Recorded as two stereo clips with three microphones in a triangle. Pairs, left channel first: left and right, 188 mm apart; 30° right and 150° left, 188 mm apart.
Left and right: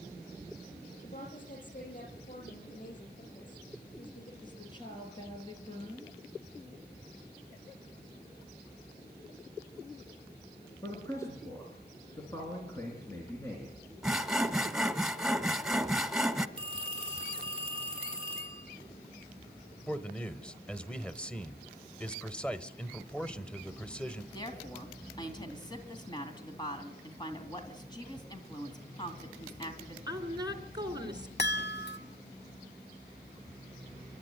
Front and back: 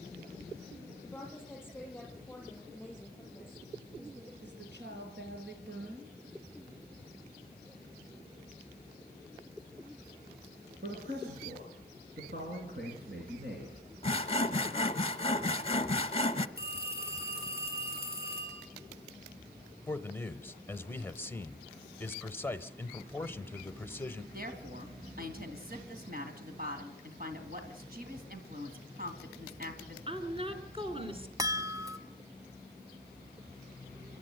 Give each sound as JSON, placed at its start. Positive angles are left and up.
{"t": 1.0, "sound": "a woman speaking", "azimuth_deg": 50, "distance_m": 8.5}
{"t": 4.4, "sound": "a woman speaking", "azimuth_deg": 155, "distance_m": 5.5}
{"t": 10.8, "sound": "a man speaking", "azimuth_deg": 160, "distance_m": 3.5}
{"t": 14.0, "sound": "sawing", "azimuth_deg": -5, "distance_m": 1.0}
{"t": 16.6, "sound": "a phone ringing", "azimuth_deg": 175, "distance_m": 5.0}
{"t": 19.9, "sound": "a man speaking", "azimuth_deg": 20, "distance_m": 0.9}
{"t": 24.3, "sound": "a woman speaking", "azimuth_deg": 150, "distance_m": 2.5}
{"t": 30.1, "sound": "a woman speaking", "azimuth_deg": -155, "distance_m": 3.0}
{"t": 31.4, "sound": "a chime", "azimuth_deg": 80, "distance_m": 0.7}